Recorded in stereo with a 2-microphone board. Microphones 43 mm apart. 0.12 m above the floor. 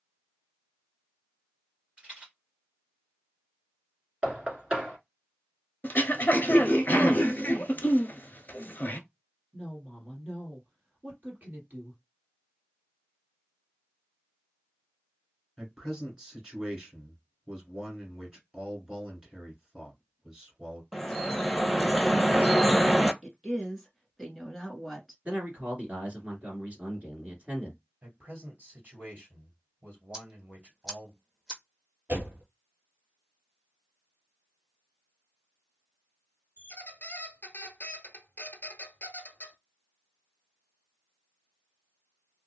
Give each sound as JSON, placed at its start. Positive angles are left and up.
{"t": 2.0, "sound": "a rattle", "side_deg": -30, "distance_m": 2.0}
{"t": 4.2, "sound": "knocking", "side_deg": -25, "distance_m": 1.5}
{"t": 5.8, "sound": "throat clearing", "side_deg": 50, "distance_m": 0.6}
{"t": 9.5, "sound": "a woman speaking", "side_deg": -45, "distance_m": 2.0}
{"t": 15.6, "sound": "a man speaking", "side_deg": -15, "distance_m": 1.6}
{"t": 20.9, "sound": "dripping", "side_deg": 5, "distance_m": 0.6}
{"t": 23.2, "sound": "a woman speaking", "side_deg": -5, "distance_m": 1.3}
{"t": 25.2, "sound": "a man speaking", "side_deg": -35, "distance_m": 1.5}
{"t": 28.0, "sound": "a man speaking", "side_deg": -50, "distance_m": 1.8}
{"t": 30.1, "sound": "ticking", "side_deg": -20, "distance_m": 0.8}
{"t": 32.1, "sound": "a door slam", "side_deg": -50, "distance_m": 1.5}
{"t": 36.6, "sound": "a squeak", "side_deg": 45, "distance_m": 0.5}